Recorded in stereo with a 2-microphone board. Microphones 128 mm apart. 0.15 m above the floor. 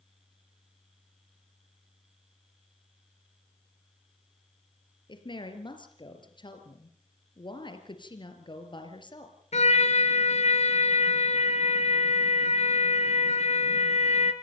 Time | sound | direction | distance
5.1 | a woman speaking | 35° left (ahead or behind) | 3.5 m
9.5 | a trumpet | 60° left (ahead or behind) | 1.5 m